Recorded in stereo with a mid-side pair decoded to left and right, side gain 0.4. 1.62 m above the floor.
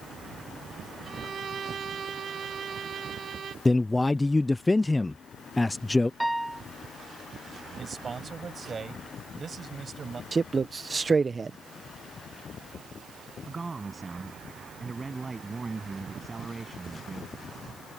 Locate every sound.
1.1 s a violin: 55° right
3.6 s a man speaking: 20° left
6.2 s a piano: 5° right
7.8 s a man speaking: 45° right
10.3 s a man speaking: 35° right
13.5 s a man speaking: 30° right